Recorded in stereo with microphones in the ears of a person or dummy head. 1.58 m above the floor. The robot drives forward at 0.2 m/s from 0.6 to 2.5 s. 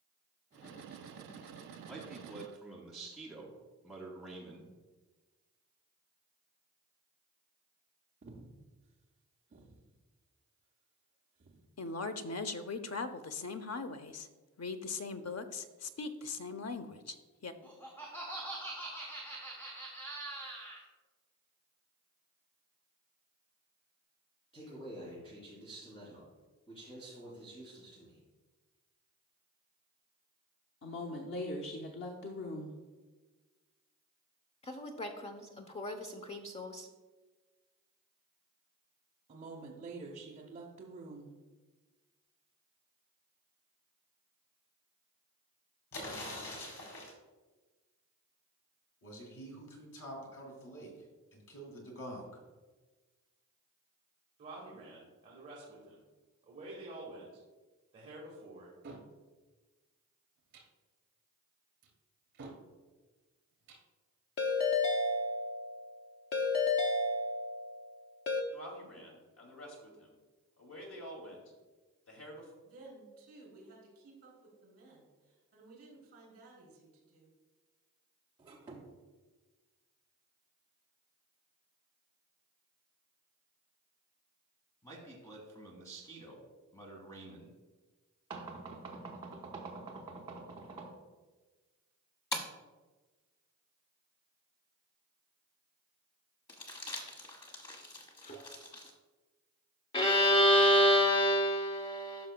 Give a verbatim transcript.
Might be bled from a mosquito, muttered Raymond. In large measure, we travel the same highways, read the same books, speak the same language, yet... Take away, I entreat you, this stiletto, which henceforth is useless to me. A moment later, she had left the room. Cover with breadcrumbs and pour over some cream sauce. A moment later, she had left the room. Was it he who threw Top out of the lake and killed the dugong? So out he ran, and the rest with him. Away they all went, the hare before, so out he ran, and the rest with him. Away they all went, the hare before. Then, too, we had to keep up with the men, and we didn't find that easy to do. Might be bled from a mosquito, muttered Raymond.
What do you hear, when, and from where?
1.8 s a man speaking: centre (ahead or behind), 0.8 m
8.2 s breathing: 30° right (ahead or behind), 0.5 m
11.8 s a woman speaking: 70° left (ahead or behind), 0.6 m
17.6 s laughter: 15° left (ahead or behind), 0.9 m
24.5 s a man speaking: 25° left (ahead or behind), 3 m
30.8 s a woman speaking: 65° left (ahead or behind), 0.8 m
34.6 s a woman speaking: 30° left (ahead or behind), 0.7 m
39.3 s a woman speaking: 30° right (ahead or behind), 0.7 m
45.9 s an explosion: 80° left, 2.5 m
49.0 s a man speaking: 80° left, 2.5 m
54.4 s a man speaking: 30° right (ahead or behind), 1.6 m
58.8 s a cupboard door: 60° right (ahead or behind), 3.5 m
64.4 s a ringtone: 50° left (ahead or behind), 0.6 m
68.5 s a man speaking: 80° left, 2.5 m
72.6 s a woman speaking: 45° right (ahead or behind), 3.5 m
78.4 s a squeak: 15° right (ahead or behind), 0.8 m
84.8 s a man speaking: 15° left (ahead or behind), 1.5 m
88.3 s knocking: 25° right (ahead or behind), 1.0 m
92.3 s tapping: 20° left (ahead or behind), 0.9 m
96.5 s crumpling: 30° left (ahead or behind), 1.3 m
98.2 s a thud: 45° left (ahead or behind), 2.5 m
99.9 s a violin: 25° left (ahead or behind), 0.7 m